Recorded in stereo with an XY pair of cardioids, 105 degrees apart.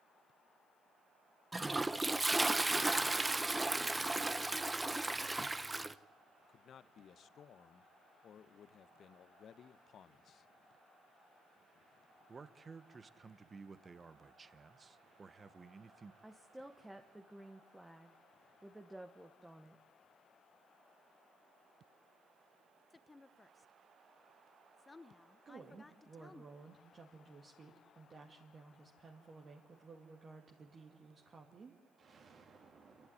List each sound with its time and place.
1.5 s a toilet flushing: 15° right, 0.8 m
6.5 s a man speaking: 60° left, 0.8 m
12.3 s a man speaking: 30° right, 1.0 m
16.2 s a woman speaking: 5° right, 1.2 m
22.9 s a woman speaking: 20° left, 1.0 m
25.4 s a woman speaking: 35° right, 2.5 m
32.0 s an explosion: 45° right, 2.5 m